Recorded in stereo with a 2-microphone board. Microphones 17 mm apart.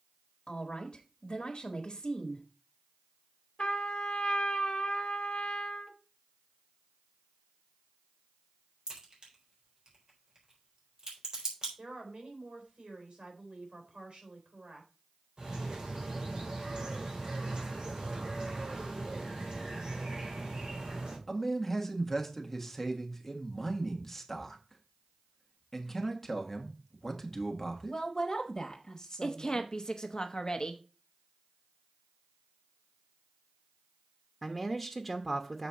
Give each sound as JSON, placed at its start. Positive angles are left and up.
{"t": 0.5, "sound": "a woman speaking", "side_deg": 60, "distance_m": 1.4}
{"t": 3.6, "sound": "a trumpet", "side_deg": 70, "distance_m": 1.0}
{"t": 8.9, "sound": "a crack", "side_deg": -55, "distance_m": 4.0}
{"t": 11.8, "sound": "a woman speaking", "side_deg": -75, "distance_m": 4.0}
{"t": 15.4, "sound": "a bird", "side_deg": -55, "distance_m": 4.0}
{"t": 21.3, "sound": "a man speaking", "side_deg": 15, "distance_m": 1.5}
{"t": 27.9, "sound": "a woman speaking", "side_deg": 35, "distance_m": 1.1}
{"t": 29.2, "sound": "a woman speaking", "side_deg": 45, "distance_m": 0.9}
{"t": 34.4, "sound": "a man speaking", "side_deg": 5, "distance_m": 0.8}